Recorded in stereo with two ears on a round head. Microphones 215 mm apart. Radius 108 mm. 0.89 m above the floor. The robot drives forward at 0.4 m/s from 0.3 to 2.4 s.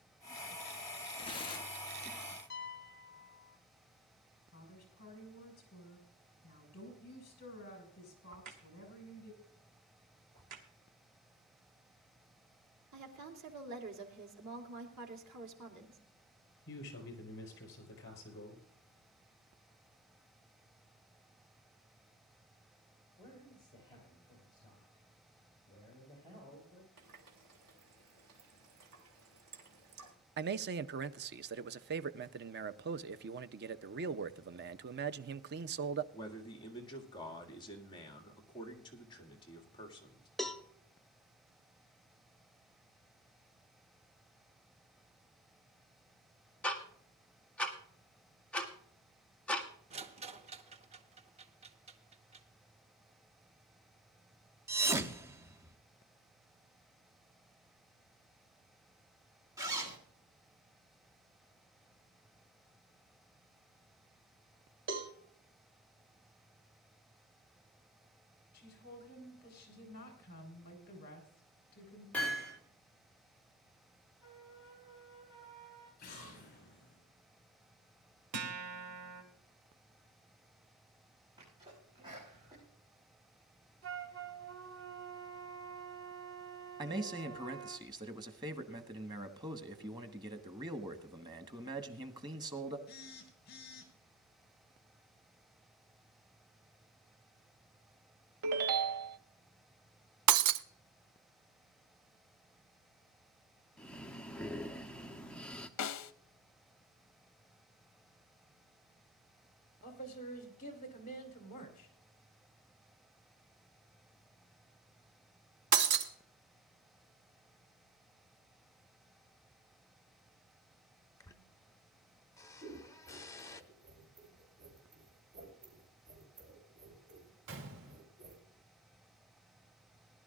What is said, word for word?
Father's parting words were, "Now don't you stir out of this box whatever you do." I have found several letters of his among my father's correspondence. You shall be the mistress of the Casa Gold. Where is the heaven for the song? Where the hell for... I may say in parentheses that it was a favorite method in Mariposa if you wanted to get at the real worth of a man to imagine him clean-souled up. Whether the image of God is in man according to the Trinity of persons. She told him that she did not come, like the rest, to compete. I may say in parentheses that it was a favorite method in Mariposa if you wanted to get at the real worth of a man to imagine him clean-souled up. Officers, give the command to march.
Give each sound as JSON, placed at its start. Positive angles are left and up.
{"t": 1.2, "sound": "tearing paper", "side_deg": 20, "distance_m": 2.0}
{"t": 2.5, "sound": "a piano", "side_deg": 45, "distance_m": 1.3}
{"t": 4.5, "sound": "a woman speaking", "side_deg": 45, "distance_m": 5.5}
{"t": 8.3, "sound": "a crack", "side_deg": -90, "distance_m": 2.0}
{"t": 12.9, "sound": "a woman speaking", "side_deg": -80, "distance_m": 2.5}
{"t": 16.7, "sound": "a man speaking", "side_deg": 55, "distance_m": 4.5}
{"t": 23.2, "sound": "a man speaking", "side_deg": 20, "distance_m": 5.5}
{"t": 27.0, "sound": "a running tap", "side_deg": -75, "distance_m": 2.0}
{"t": 30.4, "sound": "a man speaking", "side_deg": -45, "distance_m": 0.6}
{"t": 36.1, "sound": "a man speaking", "side_deg": 20, "distance_m": 1.8}
{"t": 40.4, "sound": "a cowbell", "side_deg": 0, "distance_m": 0.6}
{"t": 46.6, "sound": "ticking", "side_deg": 5, "distance_m": 1.6}
{"t": 49.9, "sound": "a rattle", "side_deg": -25, "distance_m": 0.9}
{"t": 54.7, "sound": "a thud", "side_deg": -10, "distance_m": 0.8}
{"t": 59.6, "sound": "a zipper", "side_deg": -15, "distance_m": 2.5}
{"t": 64.9, "sound": "a cowbell", "side_deg": -55, "distance_m": 4.0}
{"t": 68.5, "sound": "a woman speaking", "side_deg": 45, "distance_m": 3.5}
{"t": 72.1, "sound": "hammering", "side_deg": 5, "distance_m": 9.5}
{"t": 74.2, "sound": "a flute", "side_deg": -20, "distance_m": 7.5}
{"t": 76.0, "sound": "an explosion", "side_deg": 40, "distance_m": 5.0}
{"t": 78.3, "sound": "a guitar", "side_deg": -85, "distance_m": 2.0}
{"t": 81.4, "sound": "a sneeze", "side_deg": -20, "distance_m": 7.0}
{"t": 83.8, "sound": "a flute", "side_deg": -55, "distance_m": 1.2}
{"t": 86.8, "sound": "a man speaking", "side_deg": -20, "distance_m": 1.1}
{"t": 92.9, "sound": "a phone buzzing", "side_deg": 45, "distance_m": 3.0}
{"t": 98.4, "sound": "a ringtone", "side_deg": -70, "distance_m": 0.6}
{"t": 100.3, "sound": "breaking glass", "side_deg": -80, "distance_m": 0.5}
{"t": 103.8, "sound": "breathing", "side_deg": 5, "distance_m": 0.8}
{"t": 105.8, "sound": "a snare drum", "side_deg": 80, "distance_m": 0.7}
{"t": 109.8, "sound": "a man speaking", "side_deg": 35, "distance_m": 3.5}
{"t": 115.7, "sound": "breaking glass", "side_deg": -45, "distance_m": 1.1}
{"t": 121.2, "sound": "a squeak", "side_deg": 15, "distance_m": 0.7}
{"t": 122.6, "sound": "scissors", "side_deg": -45, "distance_m": 4.0}
{"t": 127.5, "sound": "a gunshot", "side_deg": -75, "distance_m": 3.0}